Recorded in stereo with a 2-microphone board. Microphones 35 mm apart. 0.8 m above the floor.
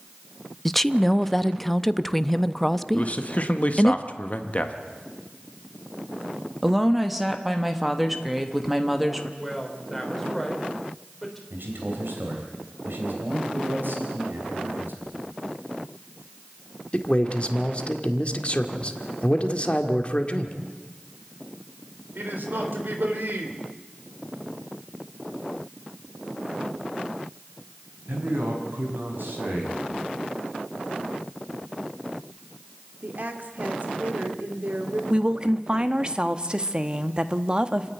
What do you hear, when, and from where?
0.7 s a woman speaking: 5° left (ahead or behind), 0.6 m
2.9 s a man speaking: 45° left (ahead or behind), 1.2 m
6.6 s a woman speaking: 5° right (ahead or behind), 1.3 m
9.4 s a woman speaking: centre (ahead or behind), 3.5 m
11.5 s a man speaking: 80° right, 3.5 m
16.9 s a man speaking: 35° left (ahead or behind), 1.7 m
22.1 s a man speaking: 70° right (ahead or behind), 3.5 m
28.1 s a man speaking: 80° right, 5 m
33.0 s a woman speaking: 55° right (ahead or behind), 2.5 m
35.1 s a woman speaking: 30° right (ahead or behind), 1.0 m